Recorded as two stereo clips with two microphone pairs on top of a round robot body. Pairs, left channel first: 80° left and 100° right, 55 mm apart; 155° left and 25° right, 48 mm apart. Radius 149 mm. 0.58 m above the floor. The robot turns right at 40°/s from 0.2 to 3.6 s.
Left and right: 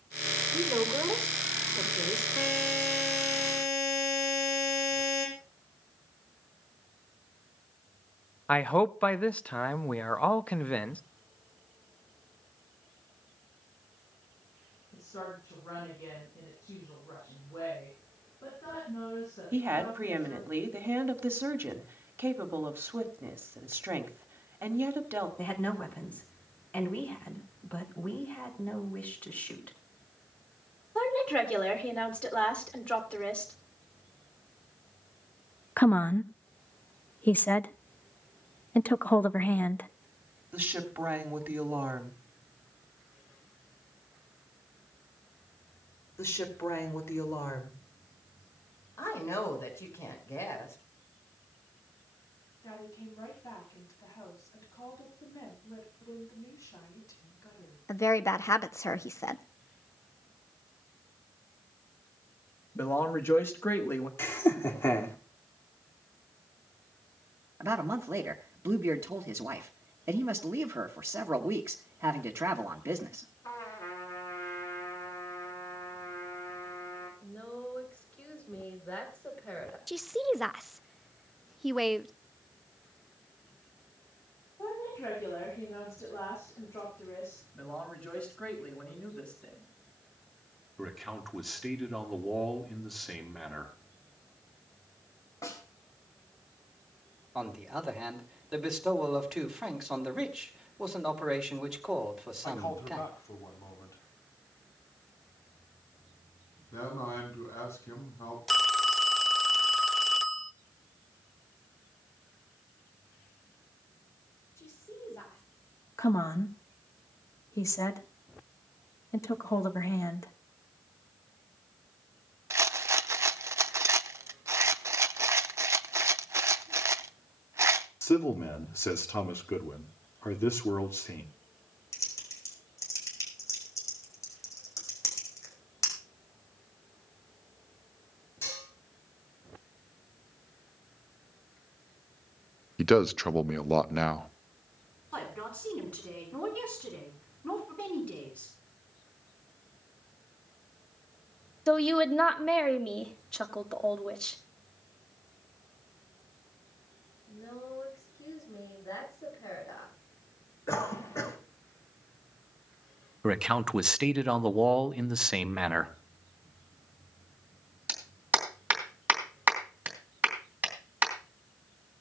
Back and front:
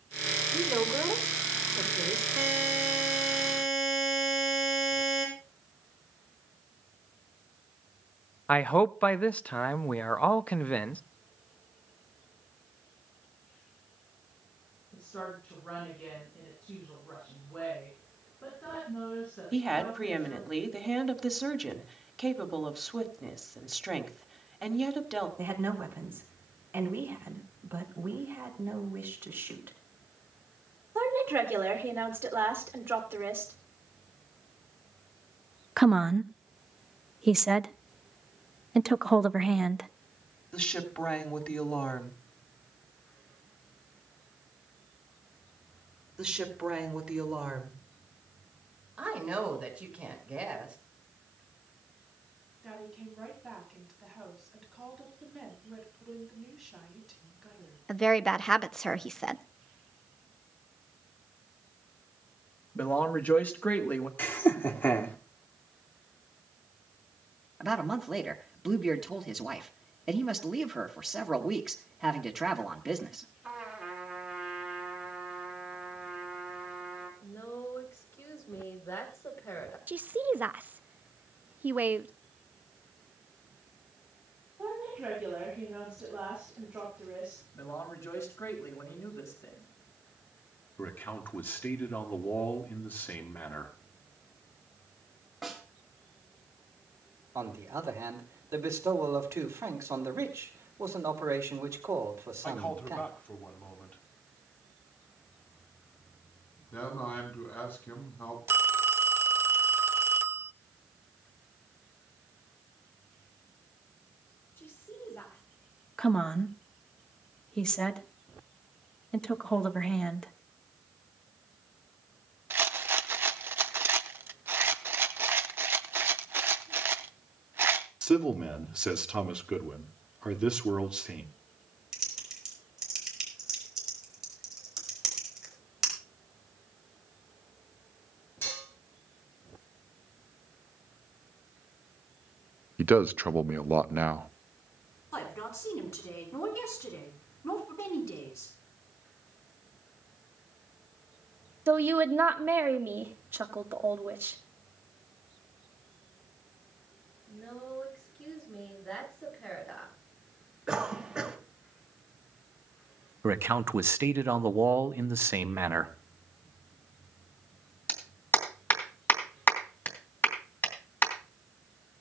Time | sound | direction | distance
0.5 | a woman speaking | 95° right | 3 m
2.4 | a buzzer | 15° left | 5.5 m
8.5 | a man speaking | 135° left | 0.7 m
14.9 | a woman speaking | 90° left | 7.5 m
19.5 | a woman speaking | 120° right | 1.8 m
25.4 | a woman speaking | 15° left | 4 m
30.9 | a woman speaking | 10° left | 2.5 m
35.8 | a woman speaking | 60° left | 0.6 m
40.5 | a woman speaking | 150° right | 2 m
46.2 | a woman speaking | 50° left | 2.5 m
49.0 | a woman speaking | 40° left | 5 m
52.6 | a woman speaking | 65° left | 9 m
57.9 | a woman speaking | 80° left | 0.8 m
62.8 | a man speaking | 110° left | 1.3 m
64.2 | laughter | 120° left | 2 m
67.6 | a man speaking | 120° right | 1.3 m
73.4 | a trumpet | 55° left | 4 m
77.2 | a woman speaking | 140° left | 4 m
79.9 | a woman speaking | 25° right | 0.6 m
84.6 | a woman speaking | 45° left | 6.5 m
87.5 | a man speaking | 145° left | 7.5 m
90.8 | a man speaking | 170° left | 1.7 m
95.4 | a snare drum | 65° left | 3.5 m
97.3 | a man speaking | 20° right | 2.5 m
102.4 | a man speaking | 100° left | 3.5 m
106.7 | a man speaking | 110° left | 8 m
108.5 | a phone ringing | 15° right | 0.6 m
114.6 | a woman speaking | 115° left | 5.5 m
116.0 | a woman speaking | 85° left | 1.5 m
122.5 | a rattle | 70° right | 0.6 m
128.0 | a man speaking | 45° left | 1.9 m
131.9 | typing on a keyboard | 55° left | 5.5 m
138.4 | dishes clattering | 120° left | 10 m
142.8 | a man speaking | 20° right | 0.6 m
145.1 | a woman speaking | 145° left | 8 m
151.7 | a woman speaking | straight ahead | 1.7 m
157.3 | a woman speaking | 80° left | 9.5 m
160.7 | a cough | 50° left | 2.5 m
163.2 | a man speaking | 35° right | 0.8 m
167.9 | a clap | 165° right | 3 m